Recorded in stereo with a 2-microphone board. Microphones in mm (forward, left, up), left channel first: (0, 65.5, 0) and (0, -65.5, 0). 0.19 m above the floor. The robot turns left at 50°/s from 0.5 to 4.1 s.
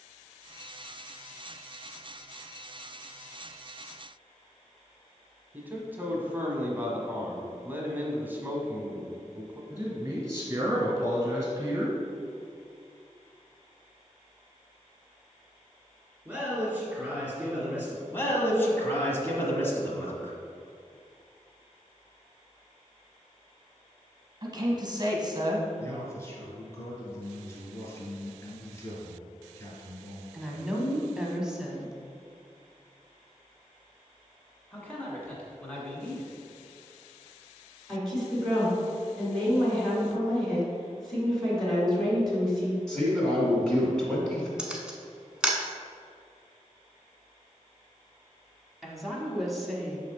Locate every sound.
5.5 s a man speaking: 15° right (ahead or behind), 1.0 m
9.7 s a man speaking: 20° right (ahead or behind), 1.7 m
16.2 s a man speaking: 15° right (ahead or behind), 2 m
18.1 s a man speaking: 20° left (ahead or behind), 1.3 m
24.4 s a man speaking: 30° right (ahead or behind), 1.1 m
25.8 s a man speaking: 20° left (ahead or behind), 2.5 m
30.3 s a woman speaking: 5° right (ahead or behind), 1.1 m
34.7 s a man speaking: 10° left (ahead or behind), 1.8 m
37.9 s a woman speaking: 5° left (ahead or behind), 2 m
42.9 s a man speaking: 5° left (ahead or behind), 1.9 m
44.6 s a camera shutter: 5° right (ahead or behind), 0.9 m
48.8 s a woman speaking: centre (ahead or behind), 1.0 m